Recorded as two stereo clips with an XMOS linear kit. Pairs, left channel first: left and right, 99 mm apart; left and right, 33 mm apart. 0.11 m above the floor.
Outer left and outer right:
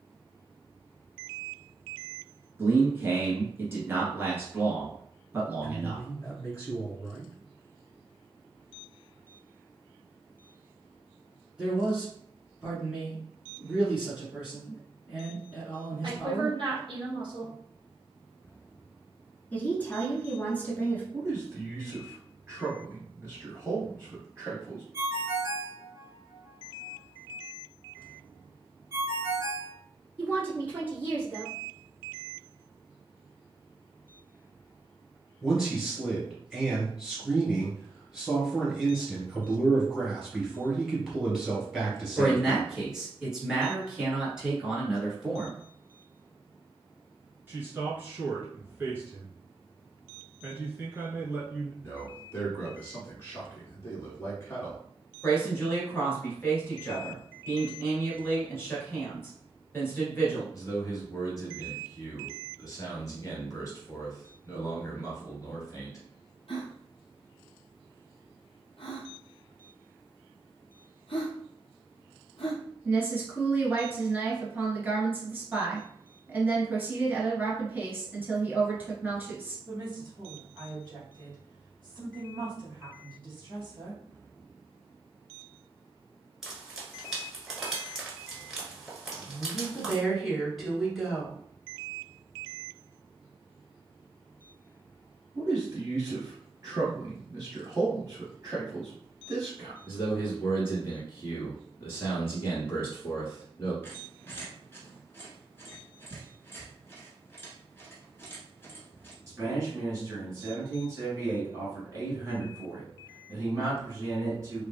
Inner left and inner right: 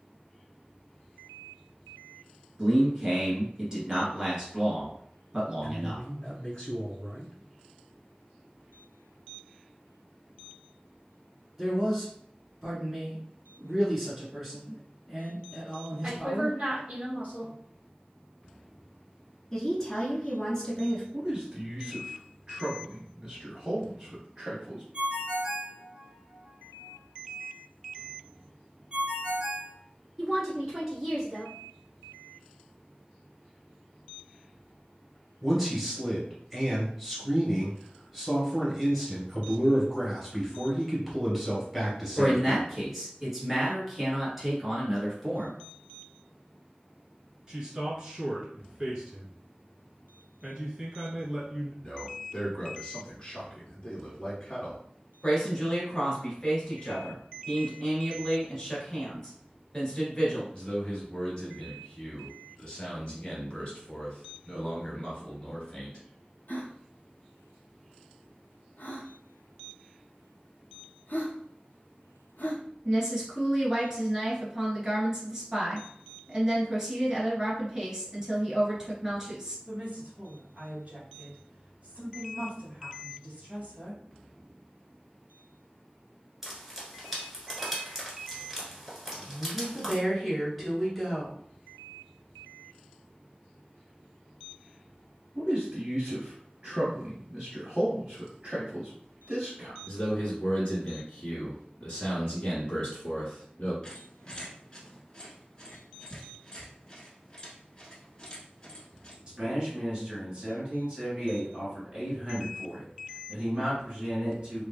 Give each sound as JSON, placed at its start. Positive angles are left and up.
{"t": 2.6, "sound": "a man speaking", "side_deg": -20, "distance_m": 1.3}
{"t": 5.6, "sound": "a man speaking", "side_deg": 30, "distance_m": 1.8}
{"t": 11.6, "sound": "a man speaking", "side_deg": -10, "distance_m": 1.6}
{"t": 16.0, "sound": "a woman speaking", "side_deg": -45, "distance_m": 1.6}
{"t": 19.5, "sound": "a woman speaking", "side_deg": 15, "distance_m": 1.1}
{"t": 21.1, "sound": "a man speaking", "side_deg": -25, "distance_m": 1.8}
{"t": 24.9, "sound": "a ringtone", "side_deg": -30, "distance_m": 0.9}
{"t": 30.2, "sound": "a woman speaking", "side_deg": -15, "distance_m": 1.6}
{"t": 35.4, "sound": "a man speaking", "side_deg": 0, "distance_m": 1.7}
{"t": 42.2, "sound": "a man speaking", "side_deg": -5, "distance_m": 1.3}
{"t": 47.5, "sound": "a man speaking", "side_deg": -20, "distance_m": 1.3}
{"t": 51.8, "sound": "a man speaking", "side_deg": 25, "distance_m": 1.2}
{"t": 55.2, "sound": "a woman speaking", "side_deg": 25, "distance_m": 1.4}
{"t": 60.5, "sound": "a man speaking", "side_deg": 35, "distance_m": 1.5}
{"t": 66.5, "sound": "a gasp", "side_deg": 70, "distance_m": 0.8}
{"t": 72.8, "sound": "a woman speaking", "side_deg": -20, "distance_m": 1.2}
{"t": 79.7, "sound": "a woman speaking", "side_deg": -30, "distance_m": 1.5}
{"t": 86.4, "sound": "frying", "side_deg": -5, "distance_m": 1.1}
{"t": 89.2, "sound": "a woman speaking", "side_deg": 0, "distance_m": 1.2}
{"t": 95.3, "sound": "a man speaking", "side_deg": -30, "distance_m": 1.8}
{"t": 99.9, "sound": "a man speaking", "side_deg": 25, "distance_m": 1.3}
{"t": 103.8, "sound": "a squeak", "side_deg": 25, "distance_m": 0.9}
{"t": 109.3, "sound": "a man speaking", "side_deg": -30, "distance_m": 1.8}